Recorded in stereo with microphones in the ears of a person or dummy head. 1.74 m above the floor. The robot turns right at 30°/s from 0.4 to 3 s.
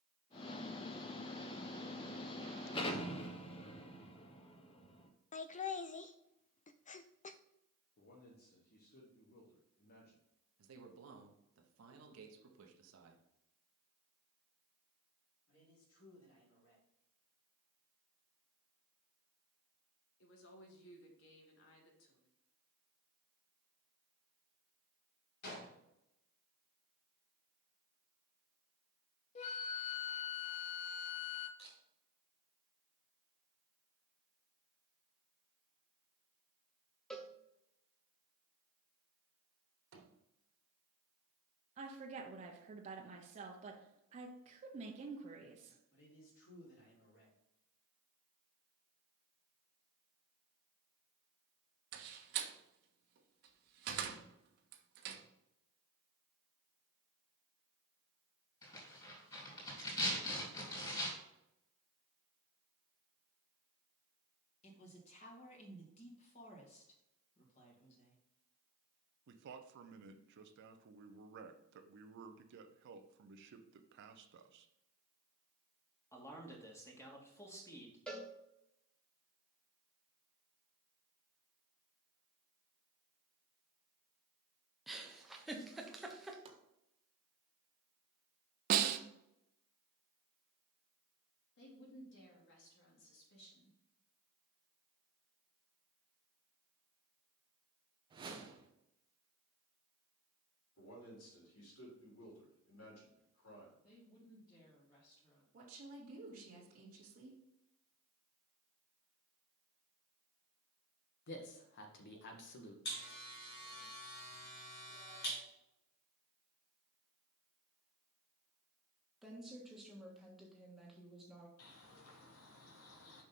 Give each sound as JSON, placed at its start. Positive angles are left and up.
{"t": 2.7, "sound": "an explosion", "side_deg": 30, "distance_m": 1.0}
{"t": 5.3, "sound": "laughter", "side_deg": 40, "distance_m": 0.5}
{"t": 8.0, "sound": "a man speaking", "side_deg": 50, "distance_m": 1.5}
{"t": 10.6, "sound": "a man speaking", "side_deg": -85, "distance_m": 1.2}
{"t": 15.5, "sound": "a man speaking", "side_deg": 80, "distance_m": 4.5}
{"t": 20.2, "sound": "a woman speaking", "side_deg": 70, "distance_m": 1.6}
{"t": 25.4, "sound": "a gunshot", "side_deg": 60, "distance_m": 3.0}
{"t": 29.4, "sound": "a flute", "side_deg": 40, "distance_m": 0.7}
{"t": 31.6, "sound": "a camera shutter", "side_deg": 25, "distance_m": 2.0}
{"t": 37.1, "sound": "a cowbell", "side_deg": 5, "distance_m": 0.7}
{"t": 39.9, "sound": "a thud", "side_deg": -65, "distance_m": 2.5}
{"t": 41.8, "sound": "a woman speaking", "side_deg": -35, "distance_m": 0.9}
{"t": 45.9, "sound": "a man speaking", "side_deg": 70, "distance_m": 3.5}
{"t": 51.9, "sound": "a door slam", "side_deg": -60, "distance_m": 1.3}
{"t": 58.6, "sound": "tearing paper", "side_deg": 25, "distance_m": 4.0}
{"t": 64.6, "sound": "a man speaking", "side_deg": 40, "distance_m": 2.0}
{"t": 69.3, "sound": "a man speaking", "side_deg": -70, "distance_m": 0.9}
{"t": 76.1, "sound": "a man speaking", "side_deg": 20, "distance_m": 2.0}
{"t": 78.1, "sound": "a cowbell", "side_deg": 5, "distance_m": 1.3}
{"t": 84.9, "sound": "a giggle", "side_deg": -5, "distance_m": 1.0}
{"t": 86.5, "sound": "chopping", "side_deg": -30, "distance_m": 1.4}
{"t": 88.7, "sound": "a snare drum", "side_deg": -50, "distance_m": 0.8}
{"t": 91.6, "sound": "a woman speaking", "side_deg": 65, "distance_m": 3.0}
{"t": 98.1, "sound": "a whoosh", "side_deg": -30, "distance_m": 0.9}
{"t": 100.8, "sound": "a man speaking", "side_deg": 90, "distance_m": 4.5}
{"t": 103.8, "sound": "a woman speaking", "side_deg": 25, "distance_m": 2.5}
{"t": 105.5, "sound": "a woman speaking", "side_deg": -55, "distance_m": 3.0}
{"t": 111.3, "sound": "a man speaking", "side_deg": 60, "distance_m": 1.4}
{"t": 112.8, "sound": "a buzzer", "side_deg": 60, "distance_m": 2.5}
{"t": 119.2, "sound": "a woman speaking", "side_deg": 0, "distance_m": 1.5}
{"t": 121.6, "sound": "a bird", "side_deg": 85, "distance_m": 1.4}